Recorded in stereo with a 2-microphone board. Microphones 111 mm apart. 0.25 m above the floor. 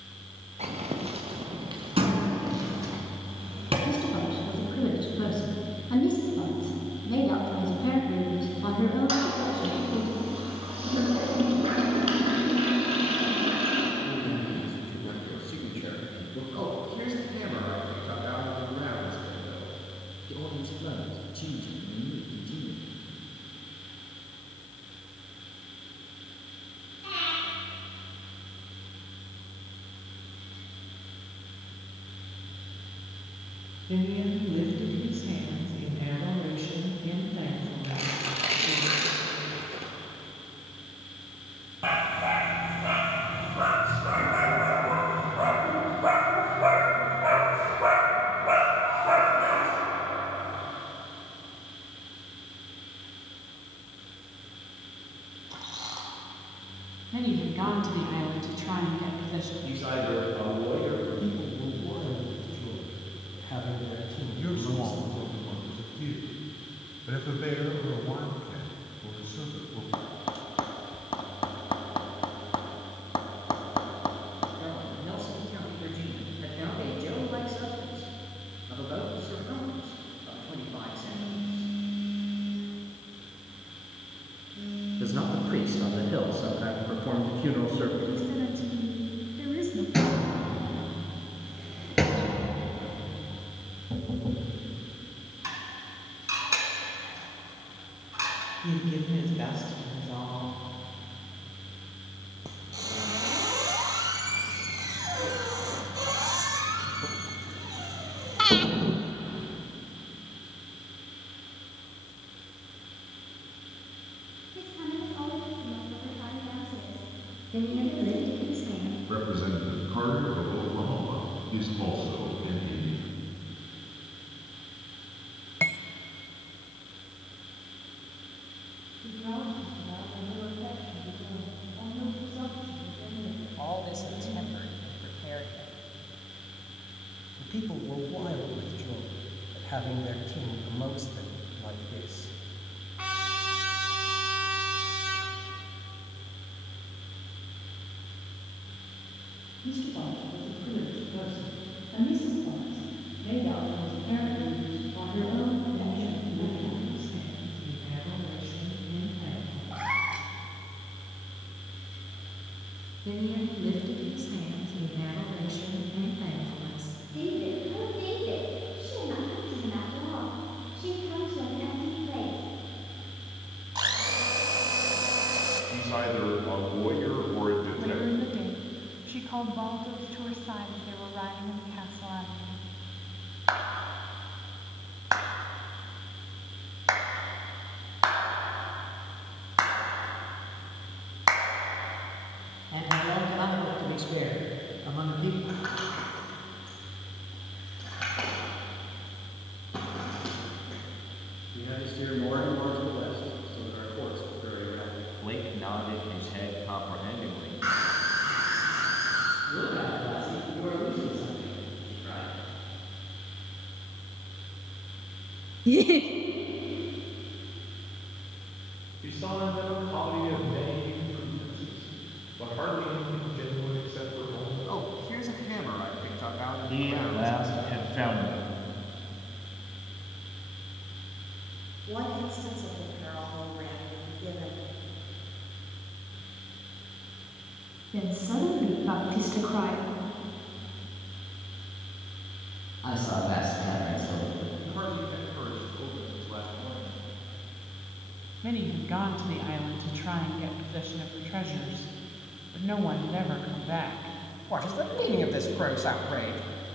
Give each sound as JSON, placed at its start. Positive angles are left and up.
{"t": 0.6, "sound": "footsteps", "side_deg": -85, "distance_m": 1.9}
{"t": 2.0, "sound": "a door slam", "side_deg": -65, "distance_m": 2.5}
{"t": 3.9, "sound": "a woman speaking", "side_deg": 45, "distance_m": 3.0}
{"t": 9.1, "sound": "a toilet flushing", "side_deg": -65, "distance_m": 2.5}
{"t": 14.0, "sound": "a man speaking", "side_deg": 65, "distance_m": 3.5}
{"t": 16.5, "sound": "a man speaking", "side_deg": -45, "distance_m": 3.0}
{"t": 20.3, "sound": "a man speaking", "side_deg": 60, "distance_m": 2.0}
{"t": 27.0, "sound": "breathing", "side_deg": 70, "distance_m": 5.5}
{"t": 33.9, "sound": "a woman speaking", "side_deg": -70, "distance_m": 4.0}
{"t": 37.8, "sound": "tearing paper", "side_deg": -75, "distance_m": 2.5}
{"t": 41.8, "sound": "a dog barking", "side_deg": -25, "distance_m": 3.0}
{"t": 55.5, "sound": "a squeak", "side_deg": -40, "distance_m": 2.0}
{"t": 57.1, "sound": "a woman speaking", "side_deg": -35, "distance_m": 2.5}
{"t": 59.6, "sound": "a man speaking", "side_deg": -65, "distance_m": 3.0}
{"t": 61.1, "sound": "a man speaking", "side_deg": 45, "distance_m": 1.9}
{"t": 64.4, "sound": "a man speaking", "side_deg": 20, "distance_m": 1.2}
{"t": 69.9, "sound": "tapping", "side_deg": 55, "distance_m": 0.8}
{"t": 74.6, "sound": "a man speaking", "side_deg": -25, "distance_m": 3.5}
{"t": 81.0, "sound": "a phone buzzing", "side_deg": -30, "distance_m": 2.0}
{"t": 85.0, "sound": "a man speaking", "side_deg": -25, "distance_m": 3.0}
{"t": 88.0, "sound": "a woman speaking", "side_deg": -20, "distance_m": 1.9}
{"t": 89.9, "sound": "a door slam", "side_deg": 5, "distance_m": 3.0}
{"t": 93.9, "sound": "knocking", "side_deg": -25, "distance_m": 1.4}
{"t": 95.4, "sound": "dishes clattering", "side_deg": -30, "distance_m": 1.8}
{"t": 98.6, "sound": "a woman speaking", "side_deg": 5, "distance_m": 4.5}
{"t": 102.5, "sound": "a squeak", "side_deg": -40, "distance_m": 0.7}
{"t": 108.4, "sound": "breathing", "side_deg": 5, "distance_m": 0.7}
{"t": 114.5, "sound": "a woman speaking", "side_deg": -30, "distance_m": 2.0}
{"t": 117.5, "sound": "a woman speaking", "side_deg": -25, "distance_m": 3.0}
{"t": 119.1, "sound": "a man speaking", "side_deg": -55, "distance_m": 2.5}
{"t": 125.6, "sound": "cutlery clinking", "side_deg": 20, "distance_m": 0.6}
{"t": 129.0, "sound": "a woman speaking", "side_deg": -40, "distance_m": 6.0}
{"t": 133.6, "sound": "a man speaking", "side_deg": 40, "distance_m": 1.3}
{"t": 137.4, "sound": "a man speaking", "side_deg": 30, "distance_m": 1.2}
{"t": 143.0, "sound": "a trumpet", "side_deg": -15, "distance_m": 1.8}
{"t": 149.6, "sound": "a woman speaking", "side_deg": 75, "distance_m": 6.5}
{"t": 155.7, "sound": "a woman speaking", "side_deg": -60, "distance_m": 2.5}
{"t": 159.7, "sound": "a cat meowing", "side_deg": -10, "distance_m": 1.2}
{"t": 163.1, "sound": "a woman speaking", "side_deg": -35, "distance_m": 2.5}
{"t": 167.1, "sound": "a woman speaking", "side_deg": -15, "distance_m": 4.5}
{"t": 173.8, "sound": "a blender", "side_deg": -40, "distance_m": 1.1}
{"t": 175.7, "sound": "a man speaking", "side_deg": 30, "distance_m": 1.9}
{"t": 177.8, "sound": "a woman speaking", "side_deg": -15, "distance_m": 1.2}
{"t": 183.5, "sound": "a clap", "side_deg": -35, "distance_m": 1.2}
{"t": 188.0, "sound": "a clap", "side_deg": -35, "distance_m": 1.9}
{"t": 192.7, "sound": "a man speaking", "side_deg": -55, "distance_m": 2.0}
{"t": 195.4, "sound": "crumpling", "side_deg": 10, "distance_m": 5.0}
{"t": 201.5, "sound": "a man speaking", "side_deg": 50, "distance_m": 3.0}
{"t": 205.2, "sound": "a man speaking", "side_deg": 20, "distance_m": 1.8}
{"t": 207.6, "sound": "a scream", "side_deg": -25, "distance_m": 3.0}
{"t": 209.5, "sound": "a woman speaking", "side_deg": 20, "distance_m": 4.0}
{"t": 215.7, "sound": "a giggle", "side_deg": -30, "distance_m": 0.6}
{"t": 219.0, "sound": "a man speaking", "side_deg": 20, "distance_m": 5.0}
{"t": 224.7, "sound": "a man speaking", "side_deg": 30, "distance_m": 1.6}
{"t": 226.7, "sound": "a man speaking", "side_deg": -10, "distance_m": 1.9}
{"t": 231.9, "sound": "a woman speaking", "side_deg": -30, "distance_m": 3.5}
{"t": 237.9, "sound": "a woman speaking", "side_deg": -20, "distance_m": 2.0}
{"t": 242.8, "sound": "a man speaking", "side_deg": 50, "distance_m": 3.0}
{"t": 244.6, "sound": "a man speaking", "side_deg": -50, "distance_m": 3.0}
{"t": 248.4, "sound": "a woman speaking", "side_deg": -20, "distance_m": 1.2}
{"t": 254.5, "sound": "a man speaking", "side_deg": 30, "distance_m": 1.3}